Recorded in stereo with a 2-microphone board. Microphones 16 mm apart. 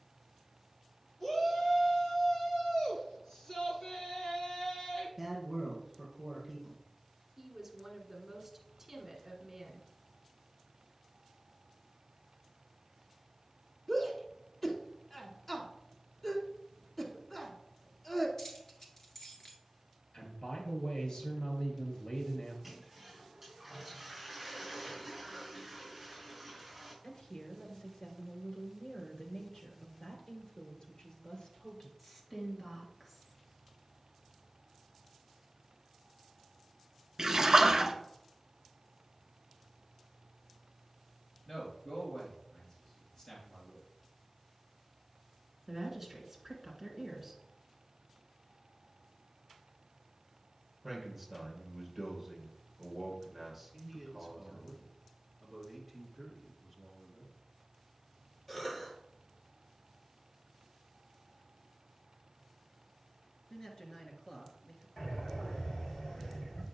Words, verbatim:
Woo! Sophie! Bad world for poor people. He was one of the most timid of men. And by the way, Sir Maleagans laid an ambulance. And here let us examine a little nearer the nature of that influence which is thus potent. Spin box. No, go away, snapped my whip. The magistrates pricked up their ears. Frankenstein, who was dozing, awoke and asked Indians followed. About eighteen thirty, it was long ago. Then after nine o'clock, they took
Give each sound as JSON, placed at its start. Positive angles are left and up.
{"t": 1.2, "sound": "a shout", "side_deg": 20, "distance_m": 3.5}
{"t": 5.2, "sound": "a man speaking", "side_deg": -15, "distance_m": 3.5}
{"t": 7.4, "sound": "a woman speaking", "side_deg": -15, "distance_m": 1.4}
{"t": 13.9, "sound": "a shout", "side_deg": 15, "distance_m": 1.0}
{"t": 18.4, "sound": "keys jangling", "side_deg": 35, "distance_m": 1.5}
{"t": 20.1, "sound": "a man speaking", "side_deg": 55, "distance_m": 2.5}
{"t": 22.6, "sound": "a toilet flushing", "side_deg": -10, "distance_m": 4.0}
{"t": 27.0, "sound": "a woman speaking", "side_deg": 60, "distance_m": 2.0}
{"t": 32.0, "sound": "a woman speaking", "side_deg": 15, "distance_m": 2.5}
{"t": 37.2, "sound": "a splash", "side_deg": -35, "distance_m": 0.7}
{"t": 41.5, "sound": "a man speaking", "side_deg": 45, "distance_m": 3.0}
{"t": 45.7, "sound": "a woman speaking", "side_deg": -15, "distance_m": 2.0}
{"t": 50.8, "sound": "a man speaking", "side_deg": -5, "distance_m": 3.0}
{"t": 53.7, "sound": "a man speaking", "side_deg": 5, "distance_m": 2.0}
{"t": 58.5, "sound": "a cough", "side_deg": 10, "distance_m": 3.0}
{"t": 63.5, "sound": "a man speaking", "side_deg": 45, "distance_m": 1.6}
{"t": 65.0, "sound": "breathing", "side_deg": 65, "distance_m": 4.0}